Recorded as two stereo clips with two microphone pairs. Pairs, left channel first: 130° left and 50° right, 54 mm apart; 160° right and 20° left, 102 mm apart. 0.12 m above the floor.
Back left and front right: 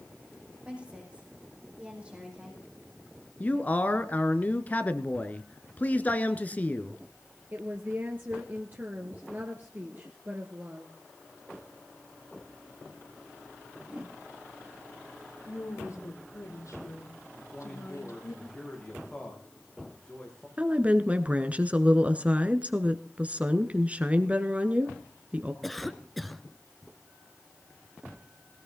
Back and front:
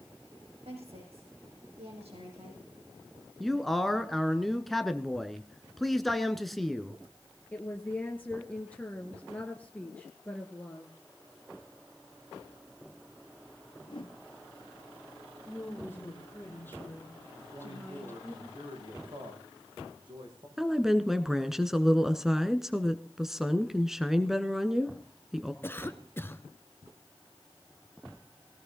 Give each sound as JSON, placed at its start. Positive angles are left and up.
{"t": 0.7, "sound": "a woman speaking", "azimuth_deg": 20, "distance_m": 5.0}
{"t": 3.4, "sound": "a man speaking", "azimuth_deg": 115, "distance_m": 1.2}
{"t": 7.5, "sound": "a woman speaking", "azimuth_deg": -90, "distance_m": 1.6}
{"t": 13.9, "sound": "a whoosh", "azimuth_deg": -120, "distance_m": 2.0}
{"t": 15.5, "sound": "a woman speaking", "azimuth_deg": 130, "distance_m": 3.0}
{"t": 17.4, "sound": "a man speaking", "azimuth_deg": 60, "distance_m": 6.5}
{"t": 20.6, "sound": "a woman speaking", "azimuth_deg": -65, "distance_m": 1.2}
{"t": 25.6, "sound": "a cough", "azimuth_deg": -140, "distance_m": 1.2}